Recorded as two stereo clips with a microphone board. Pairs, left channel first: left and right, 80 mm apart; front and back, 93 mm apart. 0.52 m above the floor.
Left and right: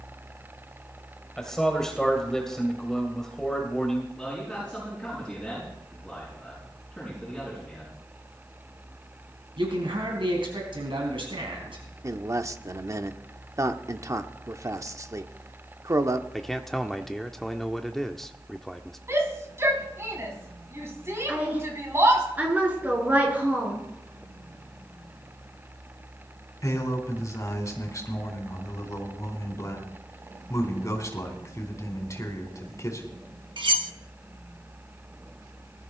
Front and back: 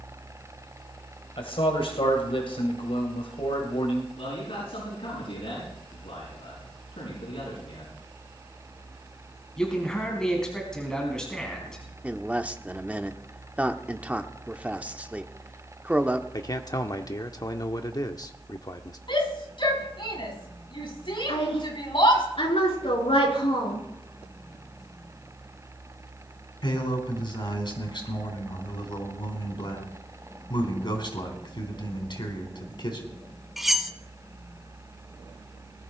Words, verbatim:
I saw their starved lips in the gloom with horrid warning. Well, you got something coming to you then, replied Ella, turning to the others again. You can hardly expect him to understand. In less than a minute, Dot and Tot were fast asleep, curled up. I can't tell, my dear, till I know what it is, replied Miss Mister Enos, you seem I, to be lost. I must go right home. Hale opened his eyes next morning on the little old woman in black, moving ghost-like through the dim interior to the kitchen.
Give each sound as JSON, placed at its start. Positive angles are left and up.
{"t": 1.4, "sound": "a man speaking", "azimuth_deg": 5, "distance_m": 2.5}
{"t": 4.2, "sound": "a man speaking", "azimuth_deg": 5, "distance_m": 7.0}
{"t": 9.6, "sound": "a man speaking", "azimuth_deg": -85, "distance_m": 3.5}
{"t": 12.0, "sound": "a man speaking", "azimuth_deg": -110, "distance_m": 0.9}
{"t": 16.3, "sound": "a man speaking", "azimuth_deg": 5, "distance_m": 0.9}
{"t": 19.1, "sound": "a shout", "azimuth_deg": -30, "distance_m": 5.0}
{"t": 21.3, "sound": "a woman speaking", "azimuth_deg": -20, "distance_m": 6.0}
{"t": 26.6, "sound": "a man speaking", "azimuth_deg": 40, "distance_m": 4.0}
{"t": 33.6, "sound": "cutlery clinking", "azimuth_deg": -90, "distance_m": 0.9}